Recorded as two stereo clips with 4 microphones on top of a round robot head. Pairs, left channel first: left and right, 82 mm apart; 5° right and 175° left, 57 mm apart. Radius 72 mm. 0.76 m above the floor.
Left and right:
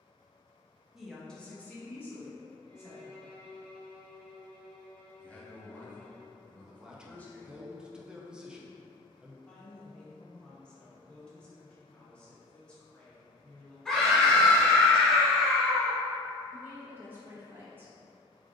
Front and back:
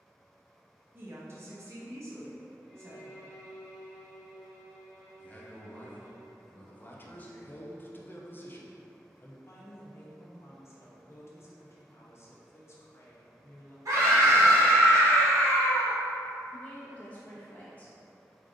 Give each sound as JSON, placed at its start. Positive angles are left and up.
{"t": 0.9, "sound": "a woman speaking", "azimuth_deg": -170, "distance_m": 0.8}
{"t": 2.7, "sound": "a violin", "azimuth_deg": -90, "distance_m": 0.9}
{"t": 5.2, "sound": "a man speaking", "azimuth_deg": 30, "distance_m": 0.9}
{"t": 6.7, "sound": "a man speaking", "azimuth_deg": -15, "distance_m": 0.6}
{"t": 9.4, "sound": "a woman speaking", "azimuth_deg": 15, "distance_m": 0.7}
{"t": 13.8, "sound": "a scream", "azimuth_deg": 170, "distance_m": 2.0}
{"t": 16.5, "sound": "a woman speaking", "azimuth_deg": -45, "distance_m": 1.0}